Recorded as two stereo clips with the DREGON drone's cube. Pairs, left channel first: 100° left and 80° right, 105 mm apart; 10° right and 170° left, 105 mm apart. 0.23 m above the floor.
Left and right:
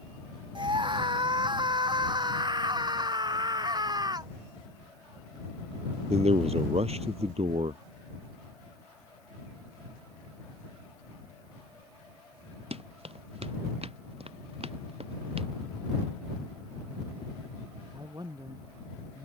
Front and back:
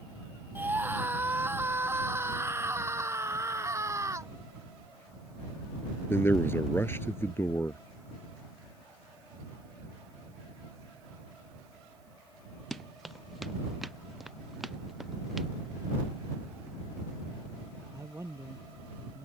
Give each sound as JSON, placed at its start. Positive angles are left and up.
{"t": 0.6, "sound": "a scream", "azimuth_deg": -120}
{"t": 6.1, "sound": "a man speaking", "azimuth_deg": -80}
{"t": 12.7, "sound": "running footsteps", "azimuth_deg": -100}
{"t": 17.9, "sound": "a man speaking", "azimuth_deg": -130}